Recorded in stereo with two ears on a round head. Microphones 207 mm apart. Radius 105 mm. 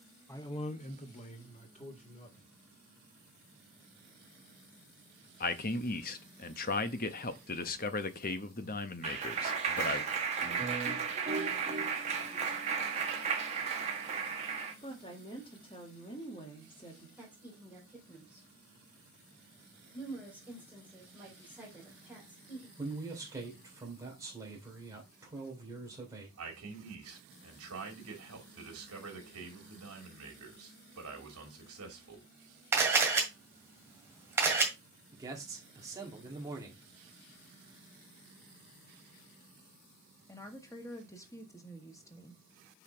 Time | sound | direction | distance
0.3 | a man speaking | 10° left (ahead or behind) | 0.5 m
5.4 | a man speaking | 40° left (ahead or behind) | 0.7 m
9.0 | a clap | 30° right (ahead or behind) | 1.3 m
14.8 | a woman speaking | 20° left (ahead or behind) | 1.7 m
17.2 | a woman speaking | 5° right (ahead or behind) | 3.5 m
22.8 | a man speaking | 15° right (ahead or behind) | 2.5 m
26.4 | a man speaking | 65° right (ahead or behind) | 3 m
32.7 | a camera shutter | 10° right (ahead or behind) | 1.8 m
35.1 | a man speaking | 15° right (ahead or behind) | 1.9 m
40.3 | a woman speaking | 15° left (ahead or behind) | 1.3 m